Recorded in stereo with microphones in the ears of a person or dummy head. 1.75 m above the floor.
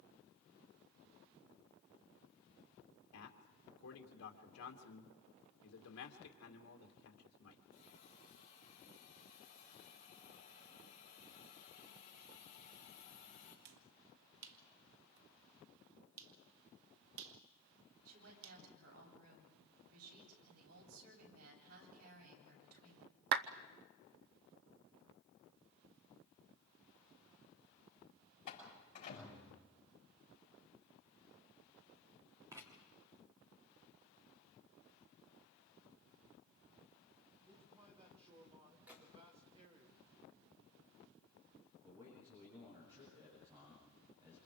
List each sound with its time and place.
3.1 s a man speaking: 90° left, 2.5 m
7.7 s a hiss: 35° left (ahead or behind), 6 m
13.7 s a finger snap: 60° right (ahead or behind), 1.9 m
18.1 s a woman speaking: 85° right, 8.5 m
23.3 s a clap: 50° right (ahead or behind), 0.7 m
28.5 s a door slam: 40° left (ahead or behind), 7.5 m
32.5 s writing: 10° right (ahead or behind), 1.6 m
37.5 s a man speaking: 25° right (ahead or behind), 3.5 m
38.9 s a gunshot: 5° right (ahead or behind), 1.9 m
41.8 s a man speaking: 15° right (ahead or behind), 8 m